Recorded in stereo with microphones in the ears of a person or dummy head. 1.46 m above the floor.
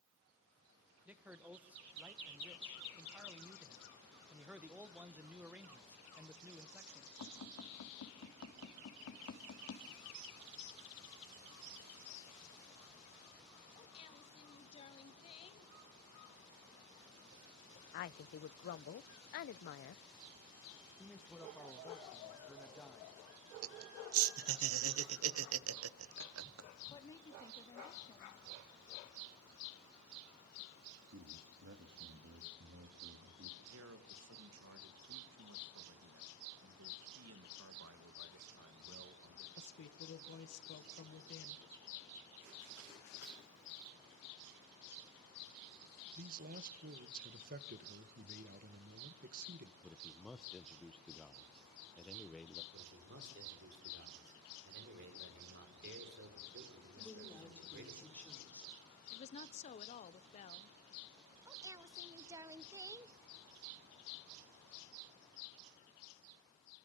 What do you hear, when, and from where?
1.1 s a man speaking: 10° right (ahead or behind), 1.2 m
7.2 s tapping: 80° left, 3.5 m
13.7 s a woman speaking: 30° left (ahead or behind), 2.5 m
17.9 s a woman speaking: 55° left (ahead or behind), 0.6 m
21.0 s a man speaking: centre (ahead or behind), 1.7 m
23.6 s laughter: 80° right, 1.2 m
26.9 s a woman speaking: 20° left (ahead or behind), 2 m
31.1 s a man speaking: 65° right (ahead or behind), 2 m
33.6 s a man speaking: 75° right (ahead or behind), 2 m
39.6 s a woman speaking: 60° left (ahead or behind), 1.4 m
46.2 s a man speaking: 50° right (ahead or behind), 1.5 m
49.8 s a man speaking: 5° left (ahead or behind), 0.7 m
52.7 s a man speaking: 60° right (ahead or behind), 5 m
57.0 s a woman speaking: 10° left (ahead or behind), 5.5 m
59.1 s a woman speaking: 35° left (ahead or behind), 1.0 m
61.5 s a woman speaking: 15° right (ahead or behind), 1.0 m